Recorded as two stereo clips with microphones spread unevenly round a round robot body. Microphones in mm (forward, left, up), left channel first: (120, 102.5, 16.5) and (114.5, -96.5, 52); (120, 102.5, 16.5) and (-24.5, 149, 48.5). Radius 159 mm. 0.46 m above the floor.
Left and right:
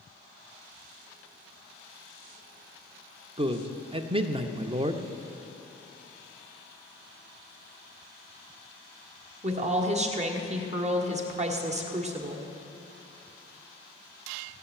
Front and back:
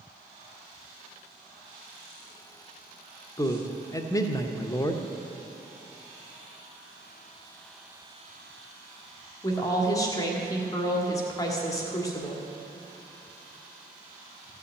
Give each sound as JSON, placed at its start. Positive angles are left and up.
{"t": 3.4, "sound": "a man speaking", "azimuth_deg": -35, "distance_m": 0.8}
{"t": 9.4, "sound": "a woman speaking", "azimuth_deg": -45, "distance_m": 1.5}